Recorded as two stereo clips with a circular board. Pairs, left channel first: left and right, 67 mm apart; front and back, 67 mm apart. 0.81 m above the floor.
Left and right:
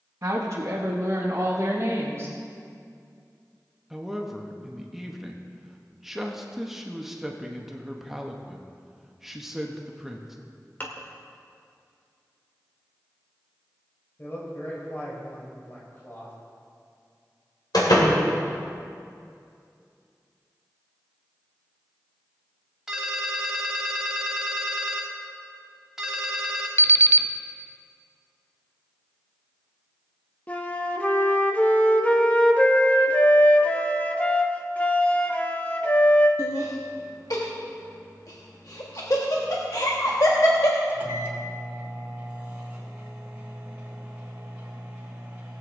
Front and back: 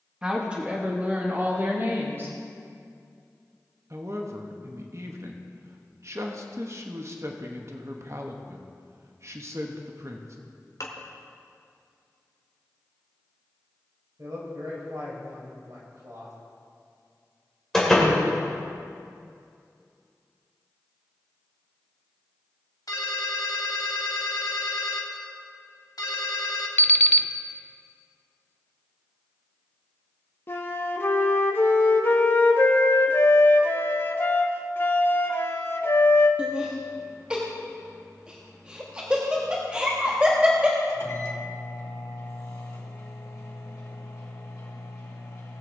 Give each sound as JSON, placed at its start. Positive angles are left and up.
{"t": 0.2, "sound": "a woman speaking", "azimuth_deg": -110, "distance_m": 1.3}
{"t": 3.9, "sound": "a woman speaking", "azimuth_deg": -175, "distance_m": 1.0}
{"t": 10.8, "sound": "dishes clattering", "azimuth_deg": 25, "distance_m": 1.5}
{"t": 14.2, "sound": "a man speaking", "azimuth_deg": 145, "distance_m": 3.5}
{"t": 17.7, "sound": "a door slam", "azimuth_deg": 80, "distance_m": 2.5}
{"t": 22.9, "sound": "a ringtone", "azimuth_deg": -10, "distance_m": 2.5}
{"t": 26.8, "sound": "an alarm clock", "azimuth_deg": 50, "distance_m": 0.5}
{"t": 30.5, "sound": "a flute", "azimuth_deg": 30, "distance_m": 0.8}
{"t": 36.4, "sound": "laughter", "azimuth_deg": 105, "distance_m": 1.2}
{"t": 40.9, "sound": "a microwave", "azimuth_deg": -25, "distance_m": 2.5}